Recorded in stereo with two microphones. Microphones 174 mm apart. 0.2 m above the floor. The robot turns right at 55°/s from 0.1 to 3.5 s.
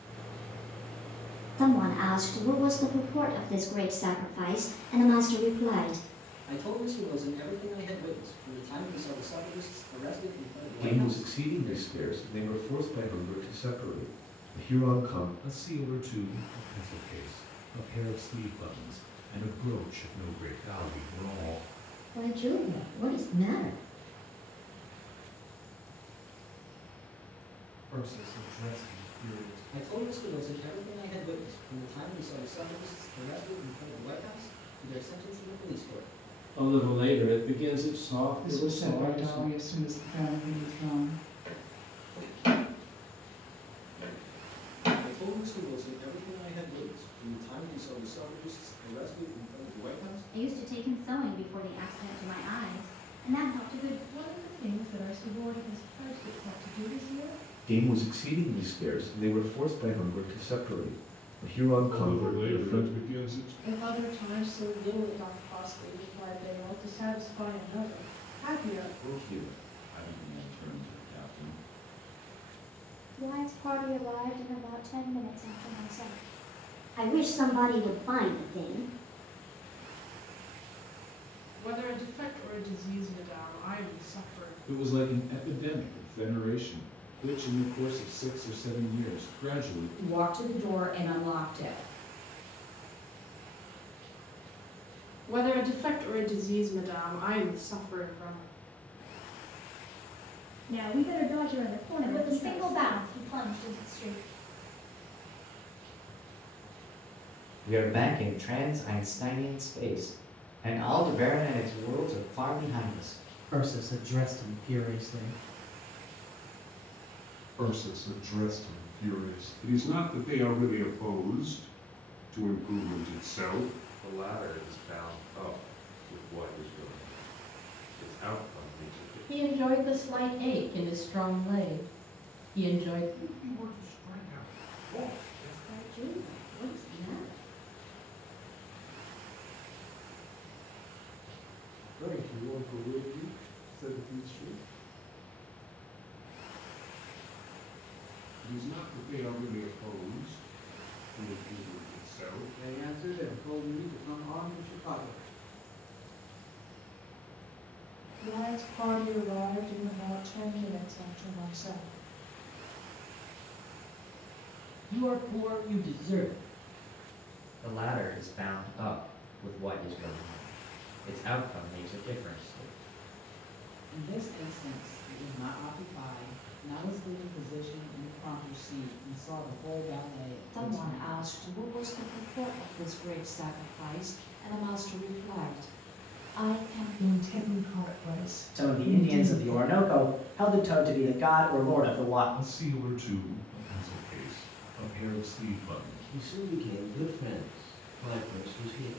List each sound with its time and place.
1.6 s a woman speaking: 35° right, 1.2 m; by 6.0 s 70° left, 1.2 m
6.5 s a man speaking: 15° left (ahead or behind), 1.0 m
10.8 s a man speaking: 20° right (ahead or behind), 1.7 m
15.4 s a man speaking: 15° right (ahead or behind), 2.0 m
22.1 s a woman speaking: 30° right (ahead or behind), 1.7 m
27.9 s a man speaking: centre (ahead or behind), 1.6 m
29.7 s a man speaking: 20° right (ahead or behind), 1.8 m
36.5 s a man speaking: 45° right (ahead or behind), 1.4 m
38.4 s a woman speaking: 20° right (ahead or behind), 1.1 m
41.5 s a drawer: 35° right (ahead or behind), 1.4 m
45.0 s a man speaking: 20° right (ahead or behind), 1.0 m
50.3 s a woman speaking: 25° right (ahead or behind), 1.6 m
54.1 s a woman speaking: 15° right (ahead or behind), 1.3 m
57.7 s a man speaking: 20° right (ahead or behind), 1.6 m
61.9 s a man speaking: 20° left (ahead or behind), 1.4 m
63.6 s a woman speaking: 35° right (ahead or behind), 1.4 m
69.0 s a man speaking: 15° right (ahead or behind), 1.0 m
73.2 s a woman speaking: 25° left (ahead or behind), 1.4 m
77.0 s a woman speaking: 10° right (ahead or behind), 1.2 m
81.6 s a woman speaking: 30° left (ahead or behind), 1.6 m
84.7 s a man speaking: 15° right (ahead or behind), 1.8 m
90.0 s a woman speaking: 35° right (ahead or behind), 1.3 m
95.3 s a woman speaking: 15° right (ahead or behind), 1.5 m
100.7 s a woman speaking: 25° right (ahead or behind), 1.4 m
102.0 s a woman speaking: 15° right (ahead or behind), 1.2 m
107.7 s a man speaking: 5° right (ahead or behind), 1.0 m
113.5 s a man speaking: 30° right (ahead or behind), 1.7 m
117.6 s a man speaking: 20° right (ahead or behind), 1.0 m
119.6 s a man speaking: 20° right (ahead or behind), 1.1 m
124.0 s a man speaking: 25° right (ahead or behind), 1.4 m
129.3 s a woman speaking: 10° right (ahead or behind), 1.0 m
133.1 s a man speaking: 10° right (ahead or behind), 1.1 m
135.7 s a woman speaking: 15° left (ahead or behind), 1.0 m
142.0 s a man speaking: 25° right (ahead or behind), 1.2 m
148.4 s a man speaking: 40° right (ahead or behind), 1.9 m
152.6 s a man speaking: 20° left (ahead or behind), 1.4 m
158.2 s a woman speaking: 30° left (ahead or behind), 1.1 m
164.9 s a man speaking: 10° right (ahead or behind), 1.2 m
167.6 s a man speaking: 20° right (ahead or behind), 1.3 m
173.9 s a woman speaking: 20° left (ahead or behind), 1.1 m
180.5 s a woman speaking: 20° left (ahead or behind), 1.1 m
187.0 s a woman speaking: 20° right (ahead or behind), 1.8 m
188.6 s a man speaking: 5° left (ahead or behind), 1.0 m
192.3 s a man speaking: 20° right (ahead or behind), 2.0 m
196.1 s a man speaking: 30° right (ahead or behind), 1.8 m